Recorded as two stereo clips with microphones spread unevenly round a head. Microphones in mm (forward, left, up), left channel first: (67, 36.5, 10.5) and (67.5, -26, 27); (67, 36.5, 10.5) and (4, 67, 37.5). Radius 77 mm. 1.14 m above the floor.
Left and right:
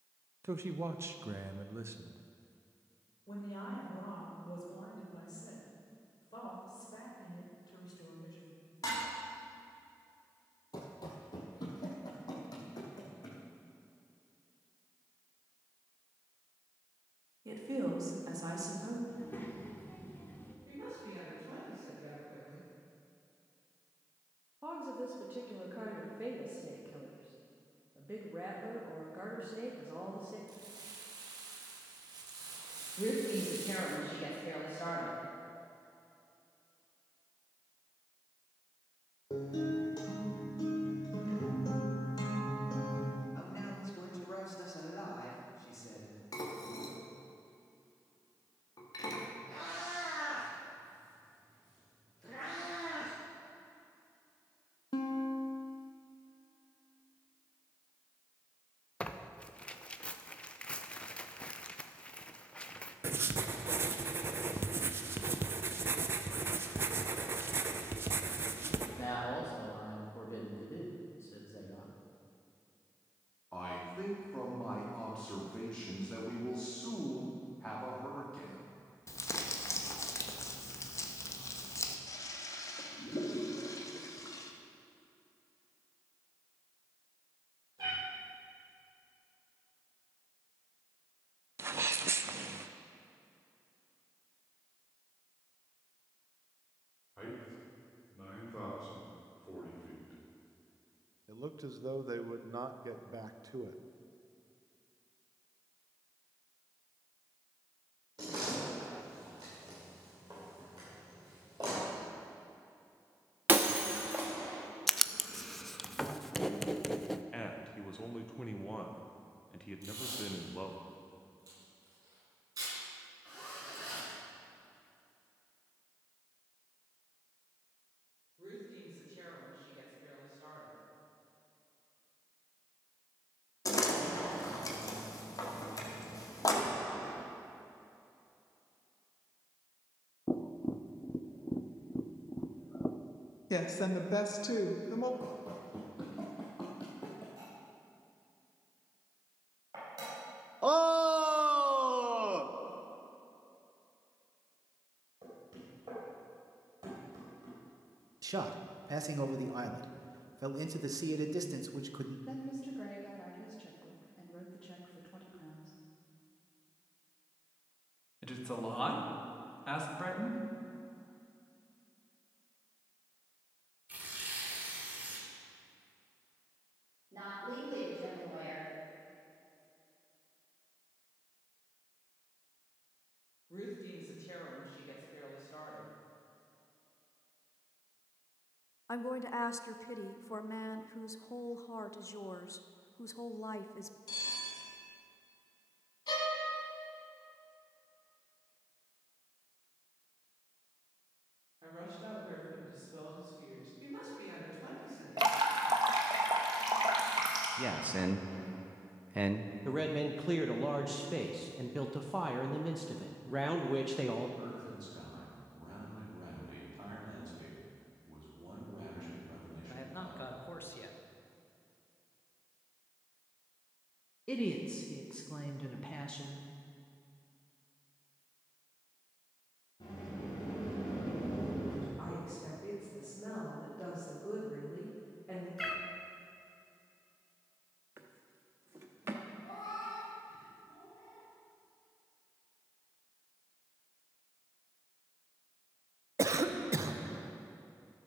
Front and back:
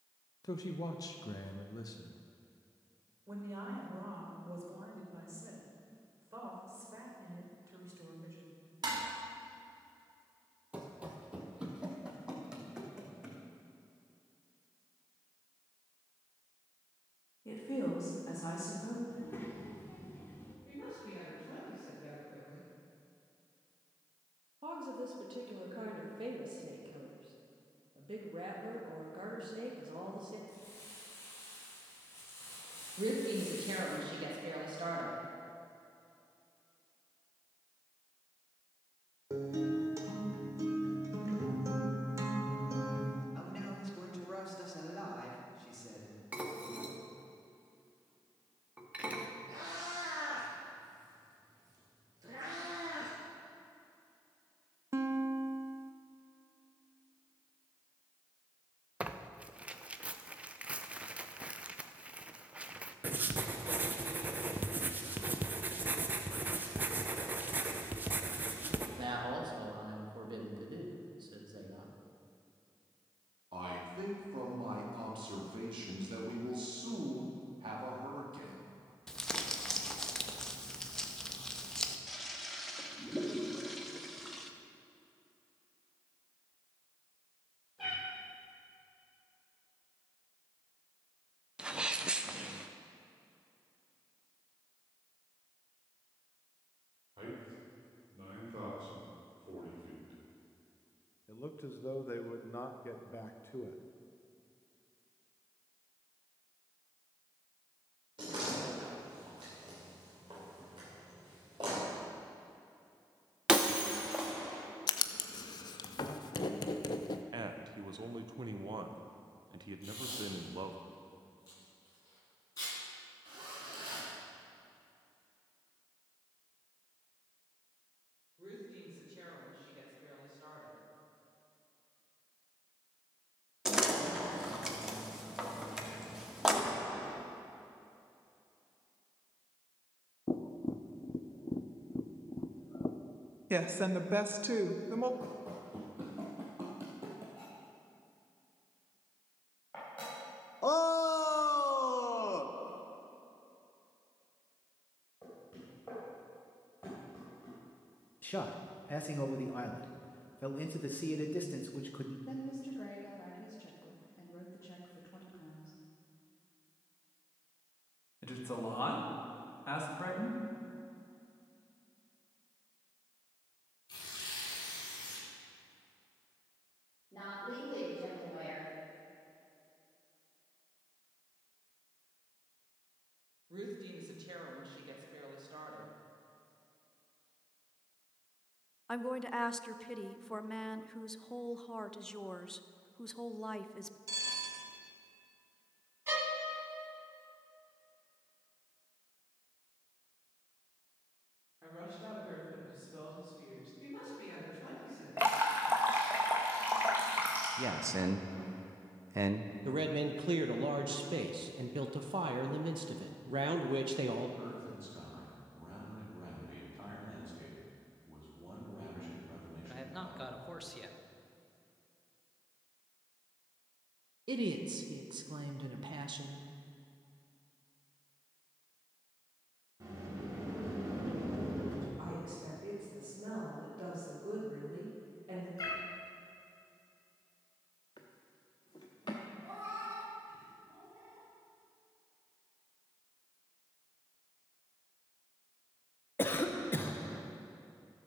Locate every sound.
0.4 s a man speaking: 40° right, 0.6 m
3.3 s a woman speaking: 115° left, 3.5 m
8.8 s dishes clattering: 145° left, 1.8 m
10.7 s running footsteps: 125° left, 1.6 m; by 13.4 s 85° left, 3.5 m
17.4 s a woman speaking: 70° right, 2 m
19.1 s a child speaking: 35° left, 2.5 m
20.6 s a woman speaking: 100° right, 3.5 m
24.6 s a woman speaking: 165° right, 1.6 m
30.5 s crumpling: 90° right, 1.4 m
33.0 s a woman speaking: 155° left, 1.7 m
39.3 s a guitar: 140° left, 1.4 m
43.3 s a man speaking: 65° left, 3 m
46.3 s dishes clattering: 85° left, 1.6 m
49.5 s a cat meowing: 175° right, 2 m
54.9 s a guitar: 120° left, 0.6 m
59.0 s tearing paper: 65° left, 0.6 m
63.0 s writing: 125° right, 0.6 m
69.0 s a man speaking: 145° left, 1.8 m
73.5 s a man speaking: 175° left, 1.7 m
79.1 s crumpling: 55° left, 1.1 m
82.1 s a toilet flushing: 65° left, 1.3 m
87.8 s a cat meowing: 120° right, 4.5 m
91.6 s a sneeze: 100° right, 0.5 m
97.2 s a man speaking: straight behind, 3.5 m
101.3 s a man speaking: 70° right, 0.6 m
108.2 s a door slam: 150° right, 2.5 m
113.5 s breaking glass: 140° right, 0.7 m
114.9 s writing: 10° right, 0.5 m
117.3 s a man speaking: 150° left, 0.8 m
119.8 s tape being pulled: 90° right, 5 m
123.2 s a zipper: straight behind, 2.5 m
128.4 s a woman speaking: 135° right, 4.5 m
133.7 s a door slam: 75° left, 1.9 m
140.3 s tapping: 25° left, 0.5 m
143.5 s a woman speaking: 95° left, 0.7 m
145.2 s running footsteps: 145° right, 2 m; by 147.3 s 170° left, 1.9 m
147.4 s cutlery clinking: 105° right, 3.5 m
150.6 s a shout: 15° right, 0.6 m
155.2 s knocking: 105° right, 3 m
158.2 s a man speaking: 75° right, 0.8 m
162.3 s a woman speaking: 15° left, 1.6 m
168.2 s a man speaking: 15° left, 2 m
173.9 s tearing paper: 30° right, 3.5 m
177.1 s a woman speaking: 95° right, 4 m
183.5 s a woman speaking: 140° left, 1.8 m
188.9 s a woman speaking: 55° left, 0.7 m
194.1 s a bell: 125° left, 0.9 m
196.1 s a violin: 125° left, 2.0 m
201.6 s a woman speaking: 130° right, 3.5 m
203.8 s a woman speaking: 75° right, 4.5 m
205.2 s dripping: 130° right, 0.8 m
207.6 s a man speaking: 160° right, 0.6 m
209.7 s a man speaking: straight behind, 0.7 m
214.4 s a man speaking: 130° right, 2.5 m
219.6 s a man speaking: 55° left, 1.3 m
224.3 s a woman speaking: 155° left, 0.9 m
229.8 s a sliding door: 130° left, 2.5 m
232.0 s a woman speaking: straight behind, 3 m
235.6 s a cat meowing: 20° right, 1.1 m
238.0 s a drawer: 95° right, 0.7 m
239.4 s a cat meowing: 115° left, 2.5 m
246.2 s a cough: 55° right, 0.8 m